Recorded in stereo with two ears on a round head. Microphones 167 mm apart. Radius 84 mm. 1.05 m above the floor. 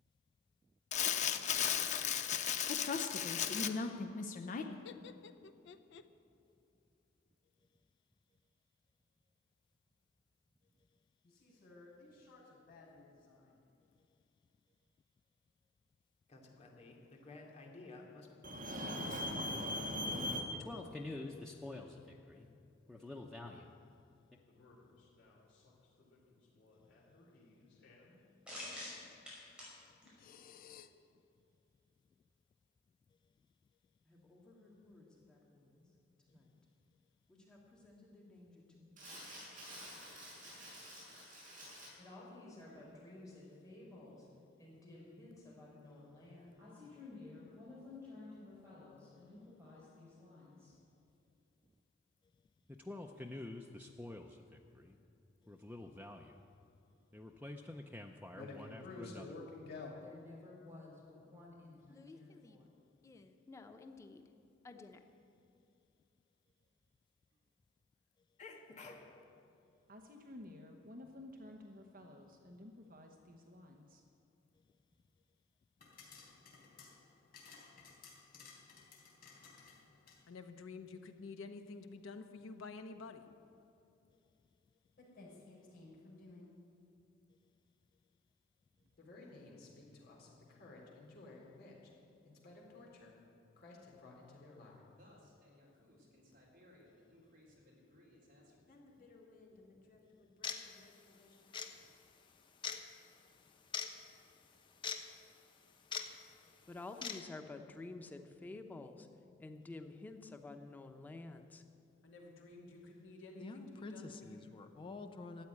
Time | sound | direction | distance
0.9 | crumpling | 40° left (ahead or behind) | 0.8 m
2.7 | a woman speaking | 45° left (ahead or behind) | 0.8 m
4.8 | laughter | 65° left (ahead or behind) | 0.8 m
11.2 | a man speaking | 55° left (ahead or behind) | 6 m
16.3 | a man speaking | 35° left (ahead or behind) | 2.5 m
18.4 | a fire alarm | 45° right (ahead or behind) | 1.4 m
20.5 | a man speaking | centre (ahead or behind) | 0.7 m
24.5 | a man speaking | 65° left (ahead or behind) | 3 m
28.5 | crushing | 5° right (ahead or behind) | 5.5 m
30.2 | breathing | 50° left (ahead or behind) | 0.6 m
34.0 | a woman speaking | 5° left (ahead or behind) | 1.7 m
39.0 | crumpling | 45° right (ahead or behind) | 6.5 m
42.0 | a woman speaking | 20° left (ahead or behind) | 5.5 m
46.6 | a woman speaking | 15° right (ahead or behind) | 4.5 m
52.7 | a man speaking | 10° right (ahead or behind) | 0.5 m
58.4 | a man speaking | 55° left (ahead or behind) | 2.5 m
60.0 | a woman speaking | 15° right (ahead or behind) | 3.5 m
61.9 | a woman speaking | 15° left (ahead or behind) | 0.7 m
63.5 | a woman speaking | 15° left (ahead or behind) | 0.9 m
68.4 | a sneeze | 40° left (ahead or behind) | 2 m
69.9 | a woman speaking | 50° right (ahead or behind) | 1.0 m
75.8 | a pop | 50° left (ahead or behind) | 3.5 m
80.3 | a woman speaking | 75° left (ahead or behind) | 1.1 m
85.0 | a woman speaking | 50° left (ahead or behind) | 6 m
89.0 | a man speaking | 55° left (ahead or behind) | 4 m
94.9 | a man speaking | 50° right (ahead or behind) | 4 m
98.7 | a woman speaking | 50° left (ahead or behind) | 2 m
100.4 | ticking | 25° left (ahead or behind) | 1.0 m
106.7 | a woman speaking | 10° left (ahead or behind) | 0.8 m
112.0 | a woman speaking | 70° left (ahead or behind) | 3 m
113.4 | a woman speaking | 25° left (ahead or behind) | 0.9 m